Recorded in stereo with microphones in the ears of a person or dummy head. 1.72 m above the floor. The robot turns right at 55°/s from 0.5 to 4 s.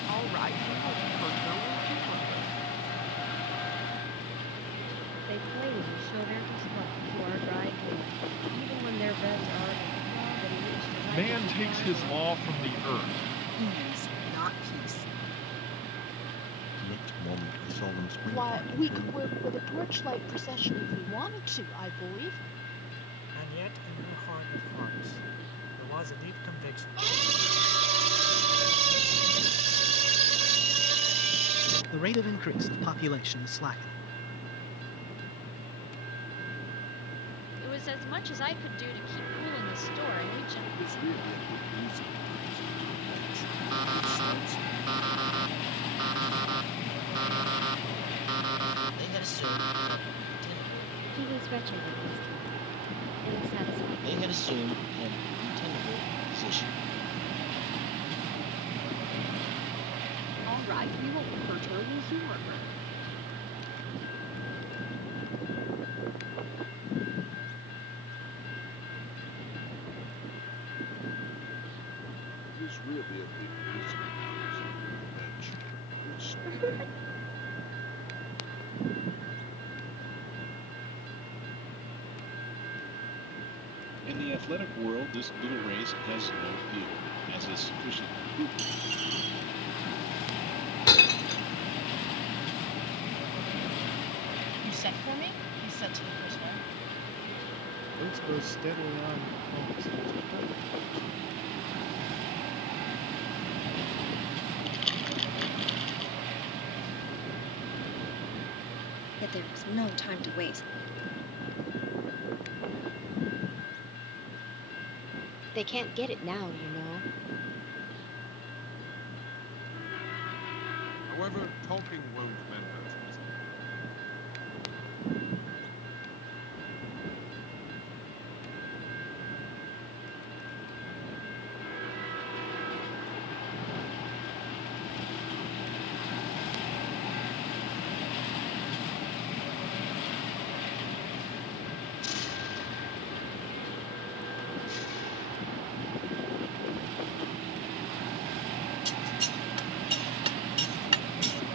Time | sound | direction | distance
0.1 | a woman speaking | 125° left | ?
5.3 | a woman speaking | 45° right (ahead or behind) | ?
11.1 | a man speaking | 5° left (ahead or behind) | ?
13.6 | a woman speaking | 70° right (ahead or behind) | ?
16.8 | a man speaking | 40° left (ahead or behind) | ?
18.3 | a woman speaking | 15° left (ahead or behind) | ?
23.4 | a man speaking | 85° left | ?
27.0 | a scream | 35° right (ahead or behind) | ?
31.9 | a man speaking | 50° left (ahead or behind) | ?
37.6 | a woman speaking | 55° left (ahead or behind) | ?
40.7 | a man speaking | 65° left (ahead or behind) | ?
43.7 | an alarm clock | 25° right (ahead or behind) | ?
49.0 | a man speaking | 75° left (ahead or behind) | ?
51.2 | a woman speaking | 35° right (ahead or behind) | ?
54.0 | a man speaking | 35° right (ahead or behind) | ?
60.5 | a woman speaking | 70° right (ahead or behind) | ?
72.5 | a man speaking | 25° left (ahead or behind) | ?
76.5 | laughter | 20° right (ahead or behind) | ?
84.1 | a man speaking | 35° right (ahead or behind) | ?
88.6 | dishes clattering | 35° right (ahead or behind) | ?
90.9 | breaking glass | 15° left (ahead or behind) | ?
94.6 | a woman speaking | 50° right (ahead or behind) | ?
98.0 | a man speaking | 40° right (ahead or behind) | ?
104.7 | crumpling | centre (ahead or behind) | ?
109.2 | a woman speaking | 55° left (ahead or behind) | ?
115.5 | a woman speaking | centre (ahead or behind) | ?
121.1 | a man speaking | 65° left (ahead or behind) | ?
142.0 | an explosion | 65° left (ahead or behind) | ?
148.8 | scissors | 25° right (ahead or behind) | ?